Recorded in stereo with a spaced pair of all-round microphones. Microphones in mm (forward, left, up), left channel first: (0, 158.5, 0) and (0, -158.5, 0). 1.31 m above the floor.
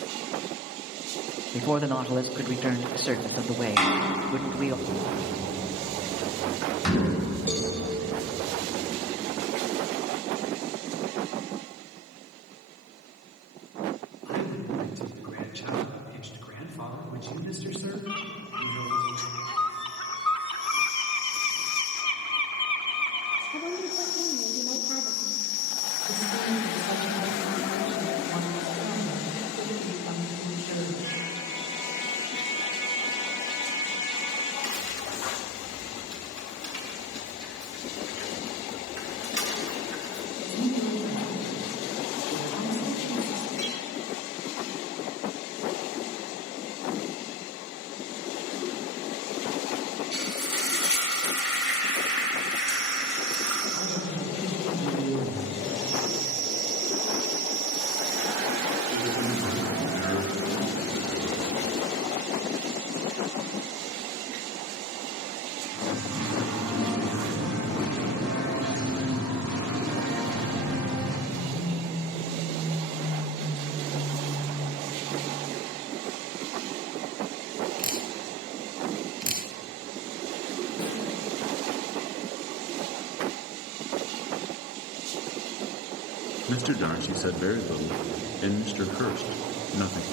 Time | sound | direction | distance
1.5 | a man speaking | 5° right (ahead or behind) | 0.6 m
3.8 | a door slam | 25° left (ahead or behind) | 5.5 m
7.5 | a cowbell | 60° left (ahead or behind) | 5 m
14.2 | a man speaking | 75° left (ahead or behind) | 2.5 m
18.1 | a bird | 15° left (ahead or behind) | 2 m
23.5 | a woman speaking | 20° left (ahead or behind) | 1.0 m
26.1 | a woman speaking | 80° left | 3 m
31.0 | a trumpet | 40° left (ahead or behind) | 6.5 m
34.6 | a crack | 65° left (ahead or behind) | 3.5 m
40.4 | a woman speaking | 50° left (ahead or behind) | 3 m
43.6 | a clink | 70° left (ahead or behind) | 2.5 m
50.1 | frying | 70° left (ahead or behind) | 3 m
53.7 | a man speaking | 65° left (ahead or behind) | 3 m
58.9 | a man speaking | 85° left | 3 m
65.7 | singing | 75° left (ahead or behind) | 3 m
71.3 | a phone buzzing | 75° left (ahead or behind) | 3.5 m
77.8 | dripping | 30° right (ahead or behind) | 0.7 m
80.8 | a snare drum | 15° left (ahead or behind) | 4.5 m
86.5 | a man speaking | 45° left (ahead or behind) | 0.7 m